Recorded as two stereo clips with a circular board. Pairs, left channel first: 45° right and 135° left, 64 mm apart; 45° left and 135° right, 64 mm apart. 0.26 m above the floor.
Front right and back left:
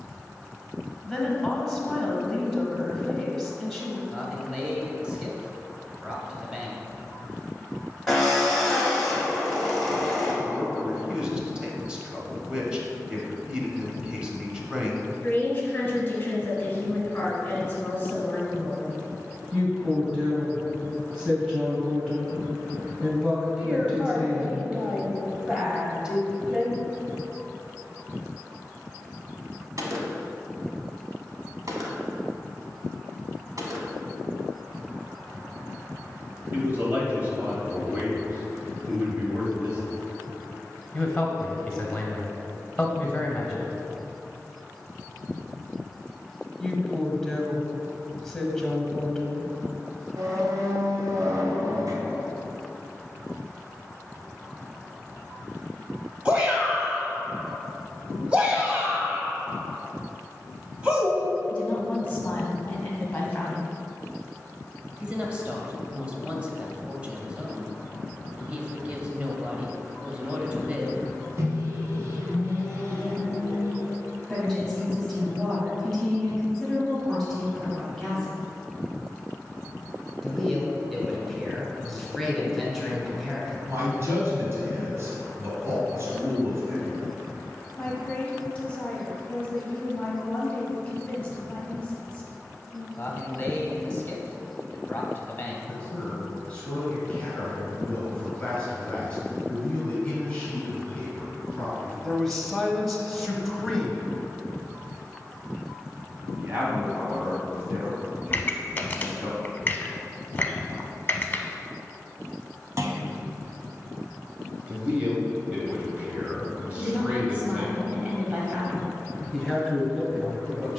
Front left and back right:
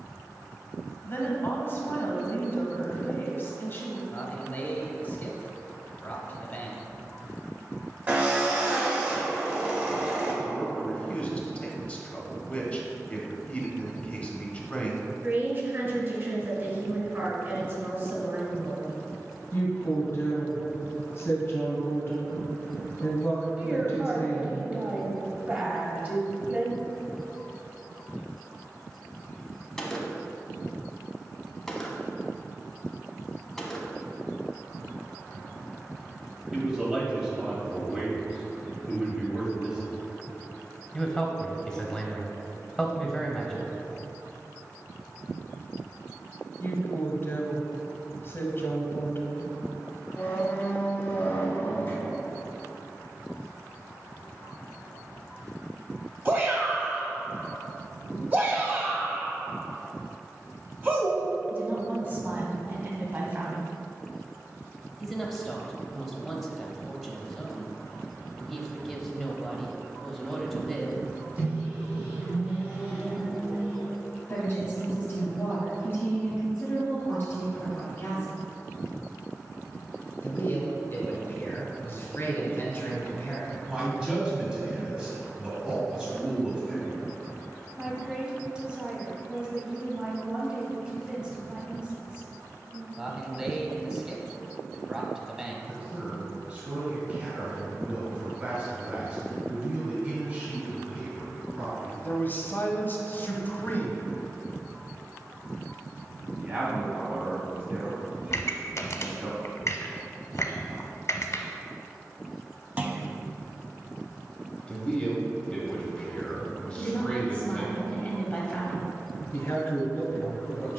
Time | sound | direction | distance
1.0 | a woman speaking | 40° left | 1.3 m
4.1 | a man speaking | 70° left | 1.2 m
8.1 | a drill | 125° right | 1.5 m
10.4 | a man speaking | 80° left | 1.0 m
15.2 | a woman speaking | 100° right | 1.8 m
19.5 | a woman speaking | 65° left | 2 m
23.6 | a woman speaking | 165° right | 1.2 m
29.8 | a gunshot | 125° left | 0.9 m
36.5 | a man speaking | 155° left | 1.2 m
40.9 | a man speaking | 20° right | 0.9 m
46.6 | a woman speaking | 40° left | 1.1 m
50.2 | a squeak | 105° left | 1.4 m
56.2 | a shout | 170° right | 1.1 m
61.5 | a woman speaking | 100° right | 1.5 m
65.0 | a woman speaking | 135° left | 0.9 m
71.4 | a microwave | 165° left | 1.8 m
74.3 | a woman speaking | 40° left | 1.8 m
80.2 | a man speaking | 45° left | 1.9 m
83.6 | a man speaking | 155° left | 2 m
87.8 | a woman speaking | 90° right | 1.4 m
93.0 | a man speaking | 70° right | 1.0 m
95.7 | a man speaking | 95° right | 1.7 m
102.0 | a man speaking | 40° left | 1.0 m
106.4 | a man speaking | straight behind | 1.9 m
108.3 | a pop | 15° left | 0.6 m
112.8 | a clunk | 165° left | 0.6 m
114.7 | a man speaking | 100° left | 1.7 m
116.8 | a woman speaking | 95° left | 1.1 m
119.3 | a man speaking | 60° left | 1.7 m